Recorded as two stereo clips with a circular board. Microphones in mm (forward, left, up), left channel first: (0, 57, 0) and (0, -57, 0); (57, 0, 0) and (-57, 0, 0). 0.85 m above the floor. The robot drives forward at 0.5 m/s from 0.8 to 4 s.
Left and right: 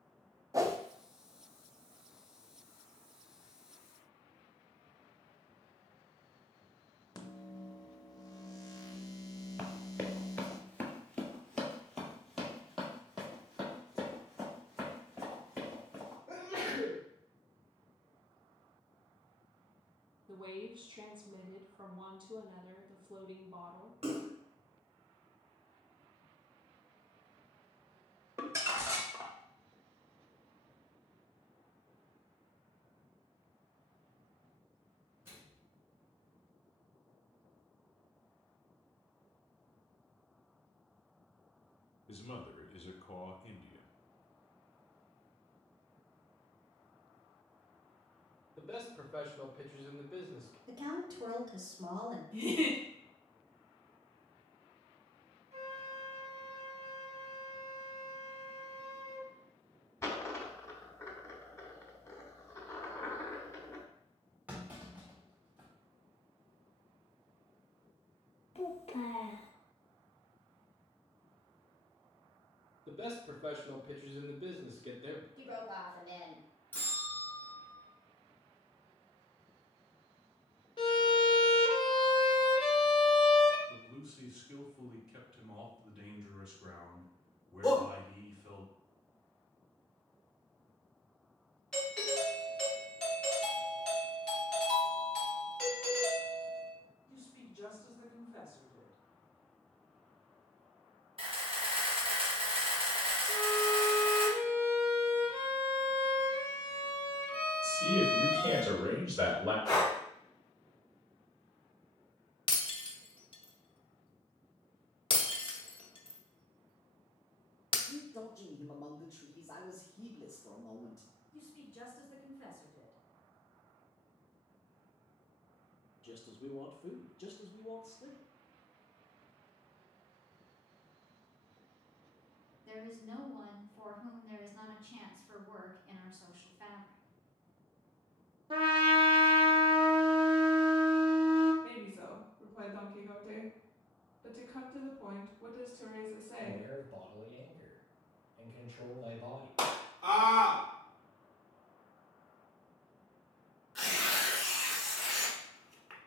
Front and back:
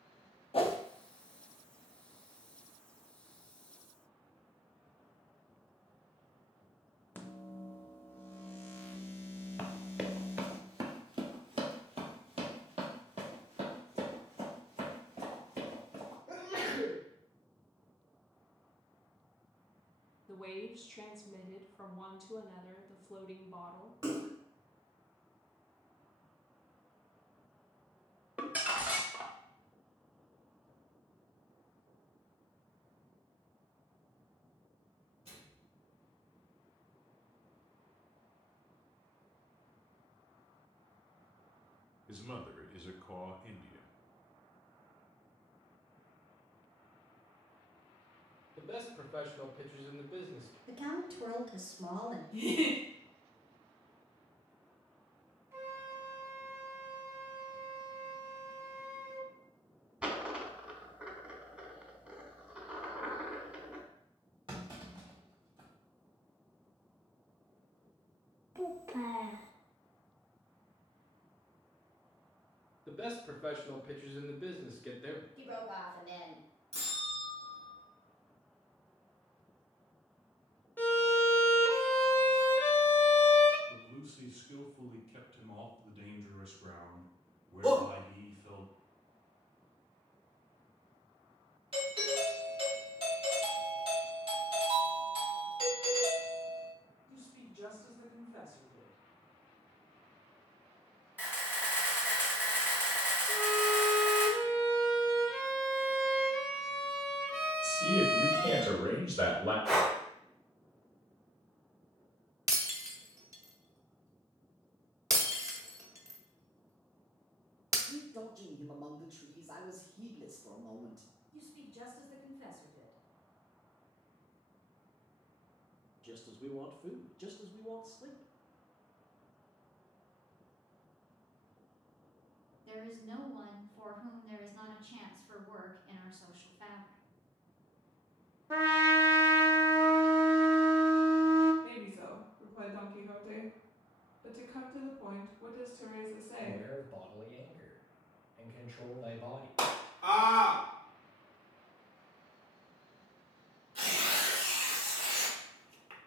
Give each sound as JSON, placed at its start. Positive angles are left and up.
{"t": 0.5, "sound": "a whoosh", "azimuth_deg": -30, "distance_m": 0.5}
{"t": 7.2, "sound": "a microwave", "azimuth_deg": 65, "distance_m": 0.6}
{"t": 9.6, "sound": "running footsteps", "azimuth_deg": 55, "distance_m": 0.8}
{"t": 16.3, "sound": "a sneeze", "azimuth_deg": -150, "distance_m": 1.2}
{"t": 20.3, "sound": "a woman speaking", "azimuth_deg": -90, "distance_m": 1.0}
{"t": 24.0, "sound": "a splash", "azimuth_deg": -120, "distance_m": 1.5}
{"t": 28.4, "sound": "crumpling", "azimuth_deg": -120, "distance_m": 0.7}
{"t": 35.2, "sound": "a microwave", "azimuth_deg": -160, "distance_m": 2.0}
{"t": 42.1, "sound": "a man speaking", "azimuth_deg": 100, "distance_m": 0.6}
{"t": 48.6, "sound": "a man speaking", "azimuth_deg": 175, "distance_m": 2.0}
{"t": 50.7, "sound": "a woman speaking", "azimuth_deg": -145, "distance_m": 1.3}
{"t": 52.3, "sound": "a giggle", "azimuth_deg": 165, "distance_m": 2.0}
{"t": 55.5, "sound": "a flute", "azimuth_deg": -110, "distance_m": 0.9}
{"t": 60.0, "sound": "a dropped coin", "azimuth_deg": 110, "distance_m": 0.8}
{"t": 64.5, "sound": "a clunk", "azimuth_deg": -160, "distance_m": 1.4}
{"t": 68.5, "sound": "a child speaking", "azimuth_deg": 115, "distance_m": 0.7}
{"t": 72.9, "sound": "a man speaking", "azimuth_deg": -100, "distance_m": 1.5}
{"t": 75.4, "sound": "a woman speaking", "azimuth_deg": -140, "distance_m": 1.9}
{"t": 76.7, "sound": "a bell", "azimuth_deg": 165, "distance_m": 1.3}
{"t": 80.8, "sound": "a violin", "azimuth_deg": 70, "distance_m": 0.6}
{"t": 83.7, "sound": "a man speaking", "azimuth_deg": -170, "distance_m": 1.7}
{"t": 87.6, "sound": "a shout", "azimuth_deg": 105, "distance_m": 0.9}
{"t": 91.7, "sound": "a doorbell", "azimuth_deg": 170, "distance_m": 1.6}
{"t": 97.1, "sound": "a woman speaking", "azimuth_deg": 145, "distance_m": 2.5}
{"t": 101.2, "sound": "a camera shutter", "azimuth_deg": -105, "distance_m": 1.3}
{"t": 103.3, "sound": "a violin", "azimuth_deg": -90, "distance_m": 1.3}
{"t": 107.6, "sound": "a man speaking", "azimuth_deg": -160, "distance_m": 2.0}
{"t": 109.7, "sound": "breathing", "azimuth_deg": 90, "distance_m": 0.9}
{"t": 112.5, "sound": "breaking glass", "azimuth_deg": 125, "distance_m": 0.6}
{"t": 117.9, "sound": "a man speaking", "azimuth_deg": 140, "distance_m": 0.8}
{"t": 121.3, "sound": "a woman speaking", "azimuth_deg": 160, "distance_m": 2.5}
{"t": 126.0, "sound": "a man speaking", "azimuth_deg": 95, "distance_m": 0.5}
{"t": 132.7, "sound": "a woman speaking", "azimuth_deg": -160, "distance_m": 1.3}
{"t": 138.5, "sound": "a trumpet", "azimuth_deg": -115, "distance_m": 0.6}
{"t": 141.6, "sound": "a woman speaking", "azimuth_deg": 165, "distance_m": 2.5}
{"t": 146.4, "sound": "a man speaking", "azimuth_deg": -105, "distance_m": 1.7}
{"t": 149.6, "sound": "a scream", "azimuth_deg": -135, "distance_m": 1.7}
{"t": 153.8, "sound": "tearing paper", "azimuth_deg": 180, "distance_m": 1.3}